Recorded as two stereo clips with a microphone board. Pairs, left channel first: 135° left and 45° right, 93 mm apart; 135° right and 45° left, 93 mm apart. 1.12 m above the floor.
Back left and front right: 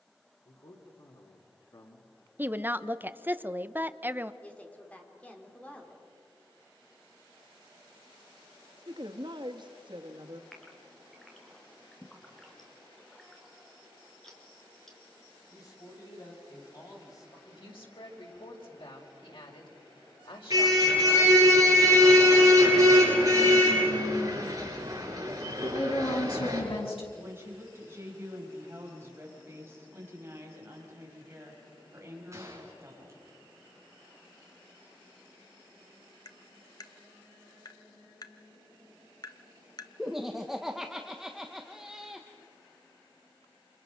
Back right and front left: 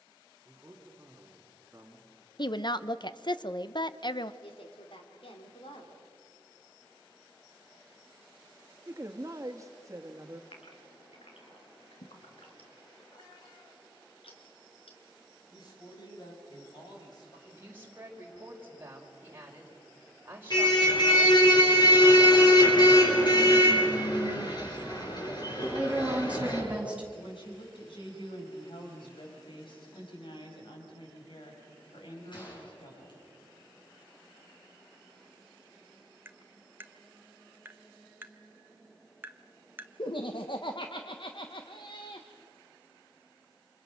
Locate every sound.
0.5 s a man speaking: 115° left, 3.5 m; by 2.3 s 110° left, 2 m
2.4 s a woman speaking: 110° right, 0.9 m
4.4 s a woman speaking: 150° right, 4 m
8.9 s a woman speaking: 10° right, 1.6 m
10.5 s a gasp: 140° right, 4 m
15.5 s a man speaking: 175° right, 8 m
17.5 s a woman speaking: 110° left, 5 m
20.5 s a car horn: 95° right, 8.5 m
25.6 s a woman speaking: 120° left, 7 m
27.1 s a woman speaking: 110° right, 5.5 m
32.3 s a gunshot: 105° right, 7.5 m
36.2 s tapping: 105° left, 1.1 m
40.0 s laughter: 130° right, 1.4 m